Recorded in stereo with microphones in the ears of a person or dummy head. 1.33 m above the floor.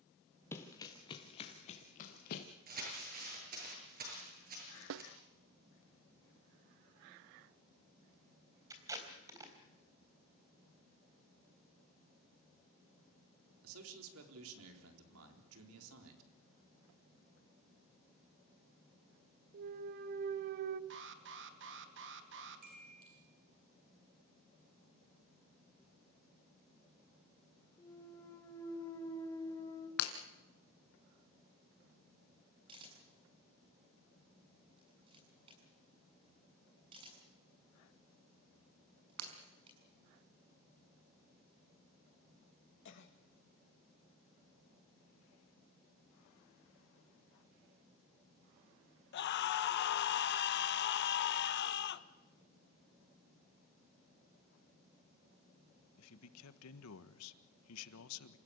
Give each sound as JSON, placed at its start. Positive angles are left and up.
{"t": 0.5, "sound": "running footsteps", "side_deg": 15, "distance_m": 1.7}
{"t": 2.7, "sound": "crumpling", "side_deg": -50, "distance_m": 8.0}
{"t": 4.9, "sound": "a snare drum", "side_deg": -65, "distance_m": 0.6}
{"t": 8.7, "sound": "tape being pulled", "side_deg": -15, "distance_m": 3.5}
{"t": 13.6, "sound": "a man speaking", "side_deg": -80, "distance_m": 4.0}
{"t": 19.5, "sound": "a clunk", "side_deg": -45, "distance_m": 1.0}
{"t": 20.9, "sound": "an alarm", "side_deg": -60, "distance_m": 2.5}
{"t": 22.6, "sound": "a chime", "side_deg": -45, "distance_m": 6.5}
{"t": 27.8, "sound": "a clunk", "side_deg": 15, "distance_m": 1.9}
{"t": 30.0, "sound": "breaking glass", "side_deg": 65, "distance_m": 3.0}
{"t": 32.7, "sound": "a camera shutter", "side_deg": -30, "distance_m": 7.5}
{"t": 39.2, "sound": "breaking glass", "side_deg": -75, "distance_m": 5.0}
{"t": 42.9, "sound": "a cough", "side_deg": 65, "distance_m": 1.8}
{"t": 49.1, "sound": "a scream", "side_deg": 55, "distance_m": 1.2}
{"t": 56.0, "sound": "a man speaking", "side_deg": 80, "distance_m": 1.5}